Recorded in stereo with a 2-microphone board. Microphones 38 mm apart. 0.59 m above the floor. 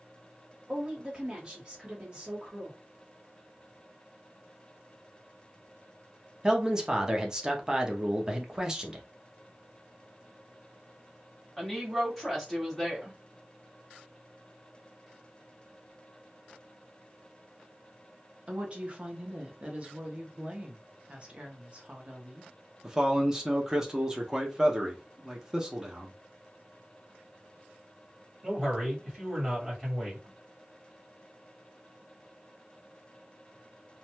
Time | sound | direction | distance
0.7 | a woman speaking | 25° right (ahead or behind) | 1.4 m
6.4 | a man speaking | 20° right (ahead or behind) | 0.6 m
11.6 | a woman speaking | centre (ahead or behind) | 1.8 m
18.5 | a woman speaking | 30° right (ahead or behind) | 0.8 m
22.8 | a man speaking | 15° right (ahead or behind) | 0.8 m
28.4 | a man speaking | 10° right (ahead or behind) | 1.9 m